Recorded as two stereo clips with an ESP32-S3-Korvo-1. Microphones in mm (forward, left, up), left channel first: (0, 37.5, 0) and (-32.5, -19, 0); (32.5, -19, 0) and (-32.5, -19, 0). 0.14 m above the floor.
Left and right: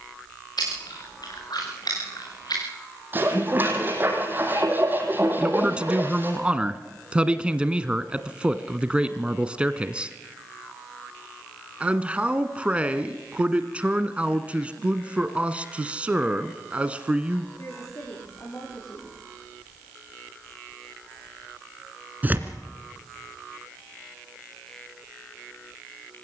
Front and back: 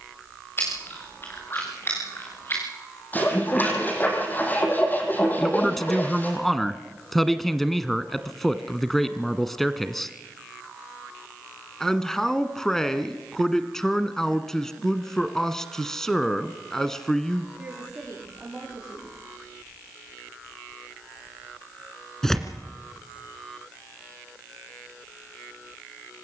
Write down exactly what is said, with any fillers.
In order to do her more honor, Tubby came to meet her at the foot of the great marble staircase. And how, pray, could it turn out as good for us to serve as for you?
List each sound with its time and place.
0.6 s chewing: 55° left, 6.5 m
3.1 s dishes clattering: 60° right, 4 m
5.4 s a man speaking: 80° right, 1.0 m
11.8 s a man speaking: 75° right, 1.4 m
17.6 s a woman speaking: 100° left, 9.5 m
22.2 s tearing paper: 80° right, 2.0 m